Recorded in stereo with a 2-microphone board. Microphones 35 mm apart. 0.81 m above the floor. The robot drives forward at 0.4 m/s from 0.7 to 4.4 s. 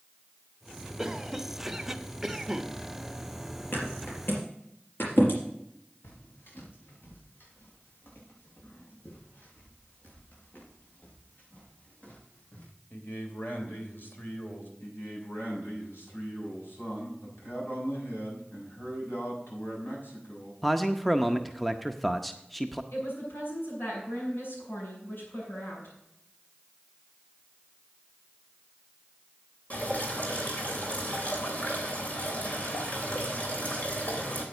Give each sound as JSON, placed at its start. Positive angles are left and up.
{"t": 1.0, "sound": "a cough", "side_deg": -5, "distance_m": 1.6}
{"t": 3.7, "sound": "a thud", "side_deg": 75, "distance_m": 4.0}
{"t": 6.0, "sound": "footsteps", "side_deg": 80, "distance_m": 6.0}
{"t": 12.9, "sound": "a man speaking", "side_deg": 70, "distance_m": 3.0}
{"t": 14.8, "sound": "a man speaking", "side_deg": 85, "distance_m": 7.0}
{"t": 20.6, "sound": "a man speaking", "side_deg": 0, "distance_m": 0.6}
{"t": 22.9, "sound": "a woman speaking", "side_deg": 85, "distance_m": 7.5}
{"t": 29.7, "sound": "dripping", "side_deg": 45, "distance_m": 3.0}